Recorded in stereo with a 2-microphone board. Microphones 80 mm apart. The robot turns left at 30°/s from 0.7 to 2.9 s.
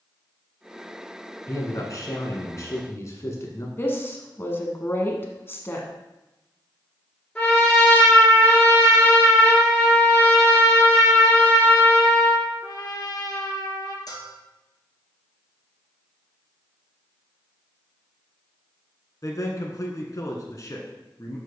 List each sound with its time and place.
1.5 s a man speaking: 110° left, 1.7 m; by 3.7 s 65° left, 1.7 m
3.8 s a woman speaking: 30° left (ahead or behind), 1.3 m
7.3 s a trumpet: 10° left (ahead or behind), 3.5 m
12.6 s a trumpet: 50° left (ahead or behind), 2 m
14.1 s a bell: 55° left (ahead or behind), 1.8 m
19.2 s a man speaking: 45° left (ahead or behind), 1.6 m